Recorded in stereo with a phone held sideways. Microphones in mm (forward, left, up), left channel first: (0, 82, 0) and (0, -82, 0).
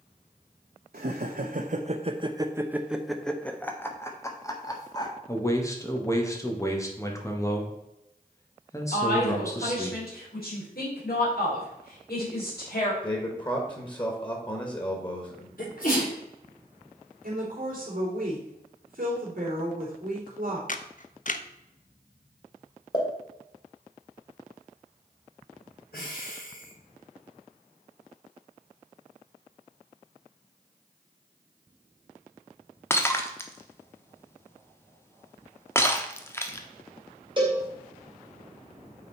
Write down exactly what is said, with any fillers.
A waste, a waste, a waste, my Twimlow. And so I drops asleep. Punishment which you think not of. It is terrible. David propped himself up on his elbows. In the course of a week, fill the barrel with weak luck.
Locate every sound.
0.9 s laughter: 75° right (ahead or behind), 0.8 m; by 5.2 s 25° left (ahead or behind), 1.8 m
5.3 s a man speaking: 20° left (ahead or behind), 1.5 m
8.9 s a woman speaking: 80° left, 3.5 m
13.0 s a man speaking: 30° left (ahead or behind), 1.6 m
15.6 s a sneeze: 70° left (ahead or behind), 3.5 m
17.2 s a woman speaking: 60° right (ahead or behind), 3 m
20.7 s a camera shutter: 55° left (ahead or behind), 0.6 m
22.9 s a pop: 25° left (ahead or behind), 1.8 m
25.9 s breathing: 80° left, 3.5 m
32.9 s breaking glass: 15° left (ahead or behind), 0.9 m
37.4 s a cowbell: 30° right (ahead or behind), 2 m